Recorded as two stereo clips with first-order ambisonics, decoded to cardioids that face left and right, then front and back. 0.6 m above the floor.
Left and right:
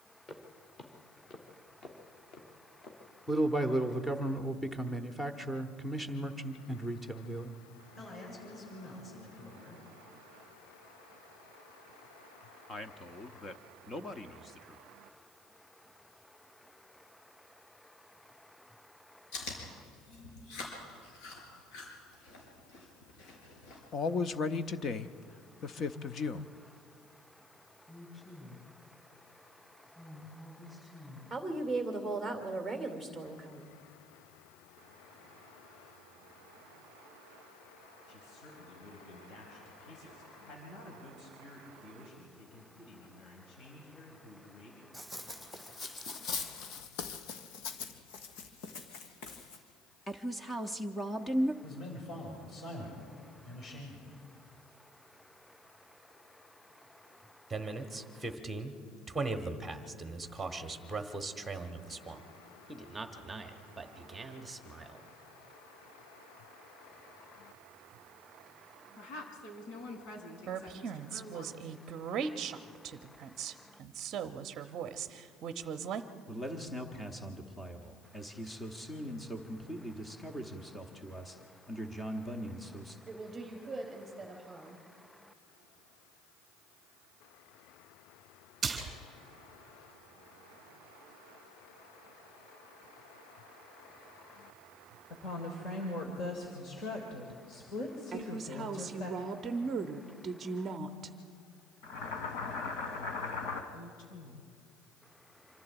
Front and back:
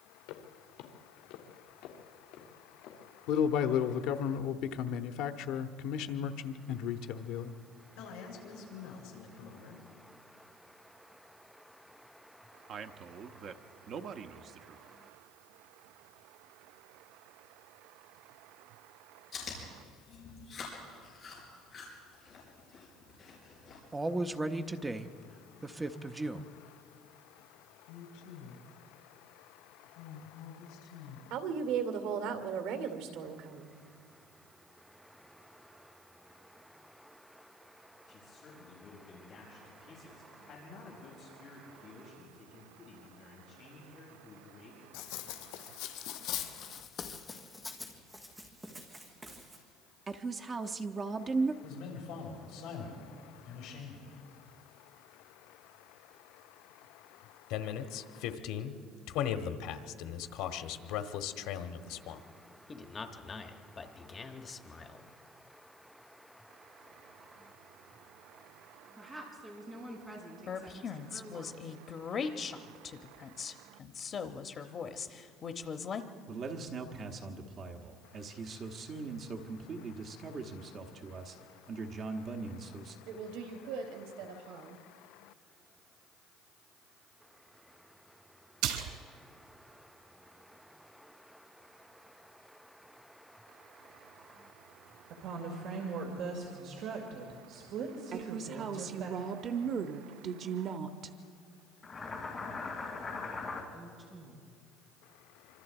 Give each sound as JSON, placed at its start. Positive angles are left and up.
{"t": 0.3, "sound": "footsteps", "azimuth_deg": 20, "distance_m": 2.5}
{"t": 3.3, "sound": "a man speaking", "azimuth_deg": 0, "distance_m": 1.0}
{"t": 8.0, "sound": "a man speaking", "azimuth_deg": 25, "distance_m": 7.5}
{"t": 12.7, "sound": "a man speaking", "azimuth_deg": 155, "distance_m": 0.8}
{"t": 19.3, "sound": "chewing", "azimuth_deg": 65, "distance_m": 5.0}
{"t": 23.9, "sound": "a man speaking", "azimuth_deg": 110, "distance_m": 0.6}
{"t": 27.9, "sound": "a woman speaking", "azimuth_deg": 15, "distance_m": 5.5}
{"t": 31.3, "sound": "a woman speaking", "azimuth_deg": 175, "distance_m": 2.0}
{"t": 38.1, "sound": "a man speaking", "azimuth_deg": 55, "distance_m": 4.5}
{"t": 44.9, "sound": "running footsteps", "azimuth_deg": 5, "distance_m": 2.0}
{"t": 50.1, "sound": "a woman speaking", "azimuth_deg": 170, "distance_m": 0.8}
{"t": 51.6, "sound": "a man speaking", "azimuth_deg": 30, "distance_m": 3.5}
{"t": 57.5, "sound": "a man speaking", "azimuth_deg": -5, "distance_m": 1.3}
{"t": 62.7, "sound": "a man speaking", "azimuth_deg": -40, "distance_m": 1.0}
{"t": 69.0, "sound": "a woman speaking", "azimuth_deg": 105, "distance_m": 5.0}
{"t": 70.5, "sound": "a woman speaking", "azimuth_deg": -50, "distance_m": 0.8}
{"t": 76.3, "sound": "a man speaking", "azimuth_deg": 170, "distance_m": 1.2}
{"t": 83.1, "sound": "a woman speaking", "azimuth_deg": -160, "distance_m": 4.0}
{"t": 88.6, "sound": "a splash", "azimuth_deg": -155, "distance_m": 2.0}
{"t": 95.1, "sound": "a woman speaking", "azimuth_deg": 145, "distance_m": 2.5}
{"t": 98.1, "sound": "a woman speaking", "azimuth_deg": -140, "distance_m": 0.8}
{"t": 101.8, "sound": "boiling", "azimuth_deg": 75, "distance_m": 2.0}
{"t": 103.7, "sound": "a woman speaking", "azimuth_deg": 105, "distance_m": 3.0}